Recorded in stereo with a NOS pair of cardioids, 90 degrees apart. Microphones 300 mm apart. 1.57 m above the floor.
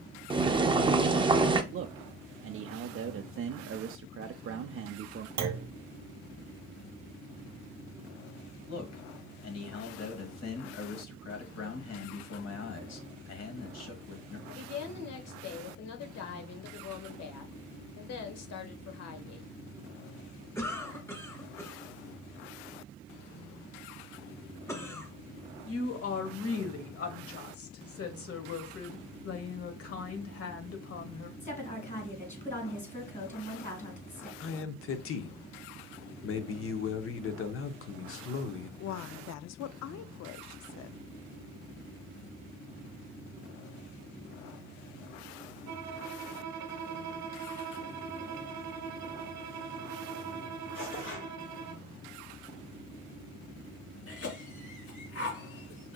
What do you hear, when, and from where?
0.3 s boiling: 15° right, 0.5 m
1.7 s a man speaking: 45° right, 0.5 m
5.4 s a clunk: 60° right, 0.9 m
8.7 s a man speaking: 60° left, 1.5 m
14.5 s a woman speaking: 60° left, 1.1 m
20.6 s a cough: 10° left, 1.7 m
25.7 s a woman speaking: 50° left, 1.1 m
31.4 s a woman speaking: 25° left, 2 m
34.4 s a man speaking: 50° left, 0.8 m
38.8 s a woman speaking: 65° left, 0.5 m
45.7 s a violin: 65° right, 1.0 m
50.8 s tearing paper: 65° left, 2.5 m
54.1 s a cough: 45° left, 3 m